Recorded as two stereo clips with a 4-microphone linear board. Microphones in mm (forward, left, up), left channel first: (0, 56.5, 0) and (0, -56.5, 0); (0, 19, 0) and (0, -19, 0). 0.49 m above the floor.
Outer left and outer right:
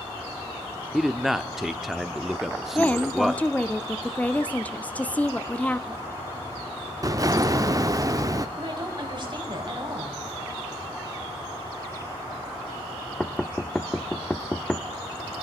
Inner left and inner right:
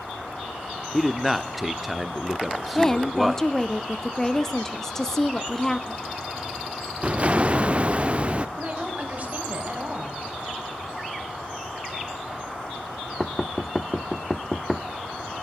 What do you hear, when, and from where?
0.9 s a man speaking: 5° right (ahead or behind), 0.7 m
2.8 s a woman speaking: 15° left (ahead or behind), 0.7 m
7.0 s an explosion: 30° right (ahead or behind), 0.6 m
8.6 s a woman speaking: 45° right (ahead or behind), 3.5 m
13.2 s knocking: 10° left (ahead or behind), 0.7 m